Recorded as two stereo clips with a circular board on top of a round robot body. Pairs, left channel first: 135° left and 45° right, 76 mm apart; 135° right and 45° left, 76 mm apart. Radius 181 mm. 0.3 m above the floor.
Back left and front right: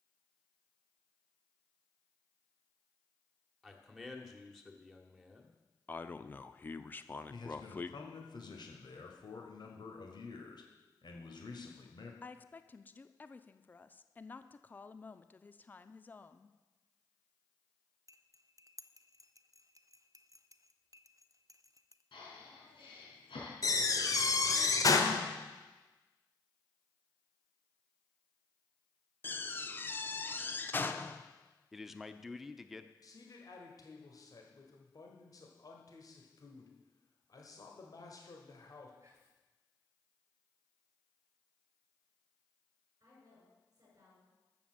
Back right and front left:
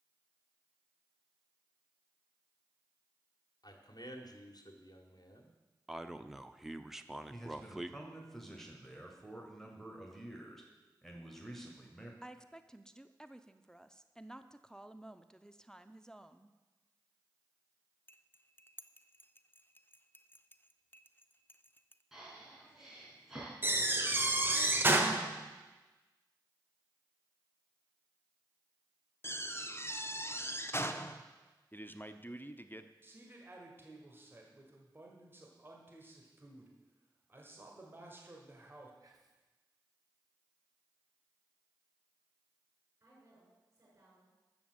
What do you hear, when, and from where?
3.6 s a man speaking: 135° right, 1.8 m
5.9 s a man speaking: 125° left, 0.9 m
7.3 s a man speaking: 140° left, 1.8 m
12.2 s a woman speaking: 155° left, 0.9 m
18.1 s cutlery clinking: 75° right, 0.7 m
22.1 s breathing: 130° left, 4 m
23.6 s a door slam: 105° left, 1.6 m
29.2 s a door slam: 175° right, 1.1 m
31.7 s a man speaking: 130° right, 1.0 m
33.0 s a man speaking: 105° left, 2.0 m
39.0 s whispering: 5° left, 3 m
43.0 s a woman speaking: 5° left, 7 m